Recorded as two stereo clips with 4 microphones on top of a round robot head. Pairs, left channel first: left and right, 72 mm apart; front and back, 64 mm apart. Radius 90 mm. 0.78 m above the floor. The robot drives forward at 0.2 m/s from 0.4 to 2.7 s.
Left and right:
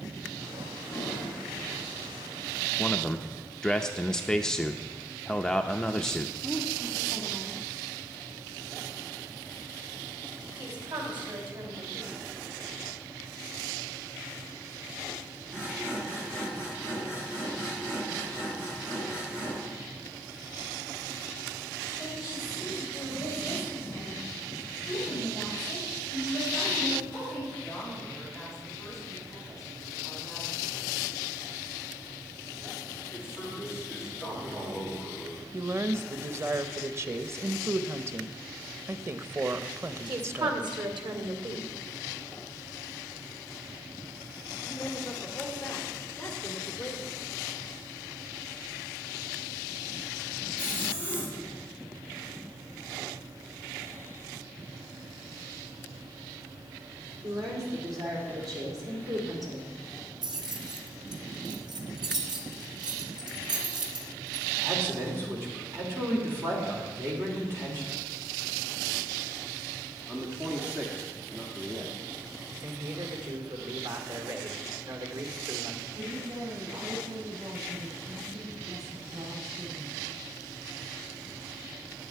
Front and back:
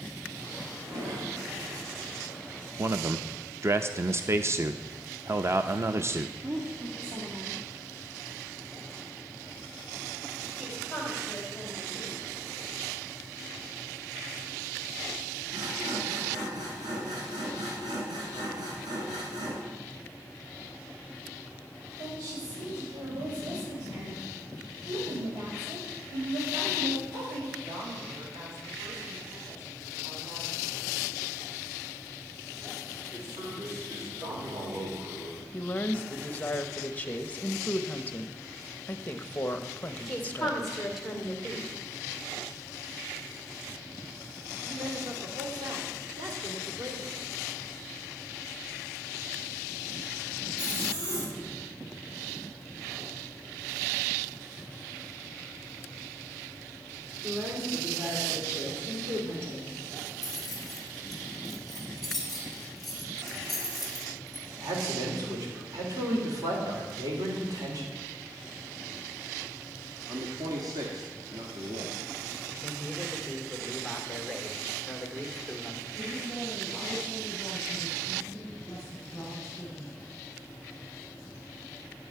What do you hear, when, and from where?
0.8 s a drawer: 175° left, 6 m
2.8 s a man speaking: 170° left, 0.6 m
6.4 s a woman speaking: 155° right, 2 m
10.6 s a woman speaking: 90° right, 4.5 m
15.5 s sawing: 160° right, 3 m
22.0 s a woman speaking: 175° left, 4.5 m
27.6 s a woman speaking: 175° right, 5 m
33.1 s a man speaking: 165° right, 7 m
35.5 s a woman speaking: 55° right, 0.8 m
40.1 s a woman speaking: 90° right, 2 m
44.7 s a man speaking: 165° left, 2.5 m
50.6 s a zipper: 155° right, 4 m
57.2 s a woman speaking: 125° right, 3 m
60.2 s keys jangling: 90° right, 1.9 m
64.6 s a man speaking: 145° right, 3 m
70.1 s a man speaking: 155° right, 1.4 m
72.6 s a man speaking: 100° right, 2 m
75.9 s a woman speaking: 60° right, 7 m